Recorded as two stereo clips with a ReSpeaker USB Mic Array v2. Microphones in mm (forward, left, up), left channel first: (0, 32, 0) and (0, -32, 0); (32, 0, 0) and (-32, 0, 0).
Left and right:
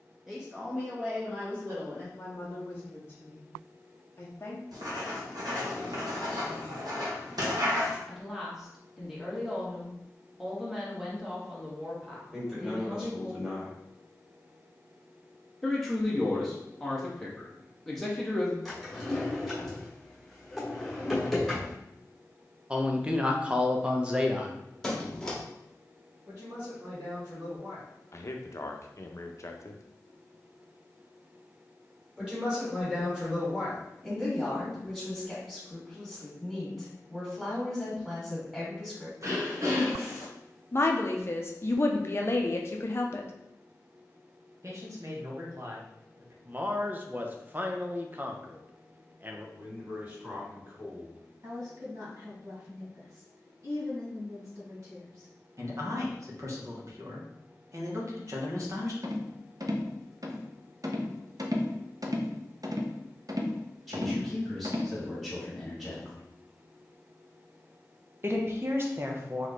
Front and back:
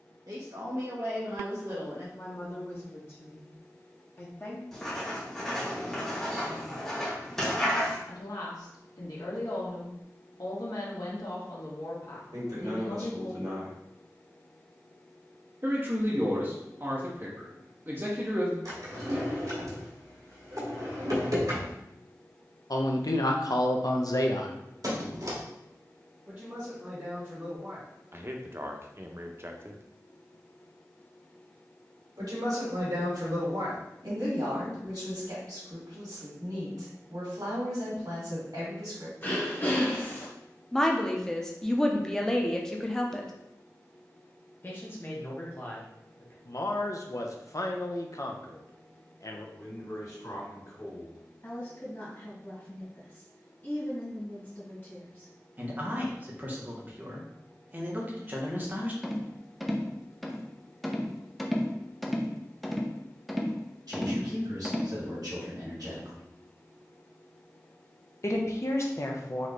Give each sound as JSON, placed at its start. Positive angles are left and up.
{"t": 0.3, "sound": "a man speaking", "azimuth_deg": -170, "distance_m": 0.8}
{"t": 2.1, "sound": "a woman speaking", "azimuth_deg": 45, "distance_m": 0.8}
{"t": 4.7, "sound": "writing", "azimuth_deg": -85, "distance_m": 1.2}
{"t": 8.1, "sound": "a woman speaking", "azimuth_deg": -5, "distance_m": 1.4}
{"t": 12.3, "sound": "a man speaking", "azimuth_deg": -170, "distance_m": 2.0}
{"t": 15.6, "sound": "a man speaking", "azimuth_deg": 170, "distance_m": 0.7}
{"t": 18.6, "sound": "a drawer", "azimuth_deg": -175, "distance_m": 1.4}
{"t": 22.7, "sound": "a man speaking", "azimuth_deg": -15, "distance_m": 0.6}
{"t": 24.8, "sound": "a squeak", "azimuth_deg": 170, "distance_m": 1.1}
{"t": 26.3, "sound": "a man speaking", "azimuth_deg": -120, "distance_m": 1.2}
{"t": 28.1, "sound": "a man speaking", "azimuth_deg": 130, "distance_m": 0.6}
{"t": 32.2, "sound": "a man speaking", "azimuth_deg": -165, "distance_m": 2.0}
{"t": 34.0, "sound": "a woman speaking", "azimuth_deg": 180, "distance_m": 2.0}
{"t": 39.2, "sound": "throat clearing", "azimuth_deg": -55, "distance_m": 1.2}
{"t": 40.7, "sound": "a woman speaking", "azimuth_deg": 75, "distance_m": 0.6}
{"t": 44.6, "sound": "a man speaking", "azimuth_deg": -55, "distance_m": 0.9}
{"t": 46.5, "sound": "a man speaking", "azimuth_deg": -30, "distance_m": 0.6}
{"t": 49.5, "sound": "a man speaking", "azimuth_deg": -25, "distance_m": 2.5}
{"t": 51.4, "sound": "a woman speaking", "azimuth_deg": -60, "distance_m": 2.0}
{"t": 55.6, "sound": "a man speaking", "azimuth_deg": -120, "distance_m": 1.0}
{"t": 59.0, "sound": "a rattle", "azimuth_deg": -90, "distance_m": 0.6}
{"t": 63.9, "sound": "a man speaking", "azimuth_deg": 180, "distance_m": 2.0}
{"t": 68.2, "sound": "a woman speaking", "azimuth_deg": -40, "distance_m": 0.7}